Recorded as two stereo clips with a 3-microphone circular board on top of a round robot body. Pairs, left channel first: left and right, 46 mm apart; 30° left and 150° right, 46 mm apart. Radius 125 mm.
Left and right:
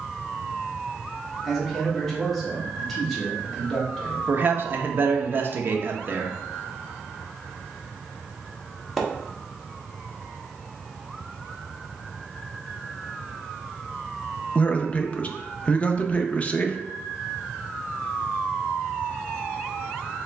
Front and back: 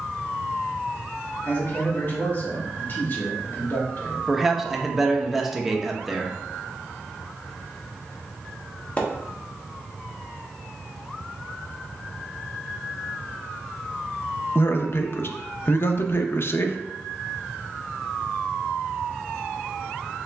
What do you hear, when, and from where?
1.4 s a man speaking: 5° left, 1.3 m
4.3 s a man speaking: 65° right, 0.8 m
9.0 s a splash: straight ahead, 1.2 m
14.6 s a man speaking: 35° left, 0.6 m